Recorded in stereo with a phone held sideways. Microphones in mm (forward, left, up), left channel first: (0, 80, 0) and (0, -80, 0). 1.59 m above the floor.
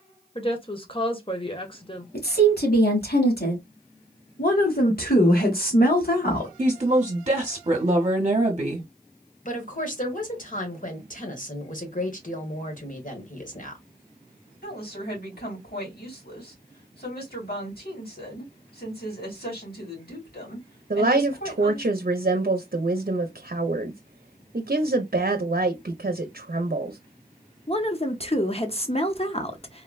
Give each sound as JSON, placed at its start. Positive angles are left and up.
{"t": 0.3, "sound": "a woman speaking", "side_deg": 35, "distance_m": 0.9}
{"t": 2.1, "sound": "a woman speaking", "side_deg": 80, "distance_m": 1.5}
{"t": 4.4, "sound": "a woman speaking", "side_deg": 70, "distance_m": 1.0}
{"t": 6.6, "sound": "a woman speaking", "side_deg": -45, "distance_m": 0.7}
{"t": 9.4, "sound": "a woman speaking", "side_deg": 55, "distance_m": 1.2}
{"t": 14.6, "sound": "a woman speaking", "side_deg": 80, "distance_m": 2.5}
{"t": 20.9, "sound": "a woman speaking", "side_deg": -65, "distance_m": 0.6}
{"t": 27.7, "sound": "a woman speaking", "side_deg": 40, "distance_m": 0.7}